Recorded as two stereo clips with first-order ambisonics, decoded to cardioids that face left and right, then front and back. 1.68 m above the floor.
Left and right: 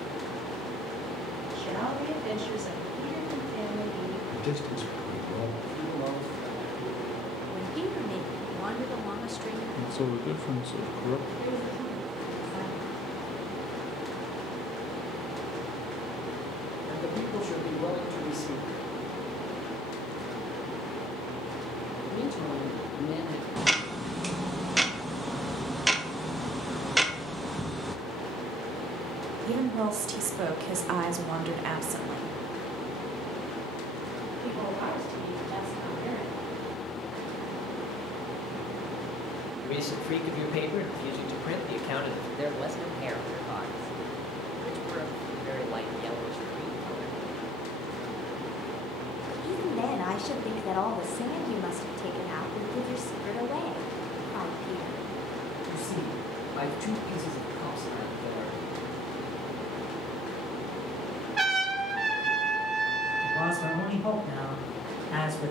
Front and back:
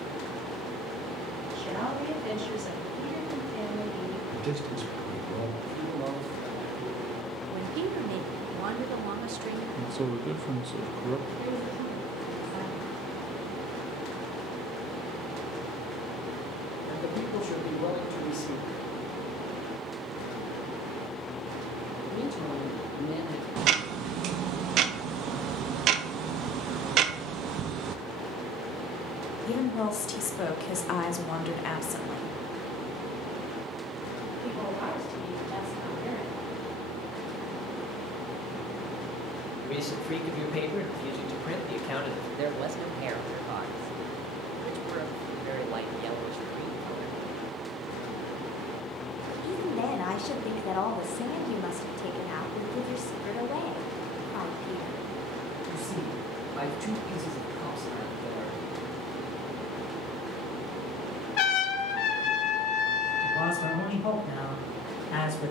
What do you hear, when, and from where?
1.5 s a woman speaking: 140° right, 4 m
4.3 s a man speaking: 130° left, 1.4 m
5.6 s a man speaking: 130° right, 3 m
7.5 s a woman speaking: 175° right, 0.7 m
9.8 s a man speaking: 115° left, 0.6 m
11.4 s a woman speaking: 155° right, 1.8 m
16.9 s a man speaking: 25° left, 2.5 m
22.1 s a woman speaking: 55° left, 0.8 m
23.6 s ticking: 175° right, 0.6 m
29.4 s a woman speaking: 50° right, 1.0 m
34.4 s a woman speaking: 90° right, 4 m
39.6 s a man speaking: 70° left, 1.6 m
42.4 s a man speaking: 175° right, 0.7 m
49.3 s a woman speaking: 35° left, 1.1 m
55.7 s a man speaking: 105° left, 1.8 m
61.4 s a trumpet: 20° right, 1.0 m
63.2 s a man speaking: straight ahead, 2.5 m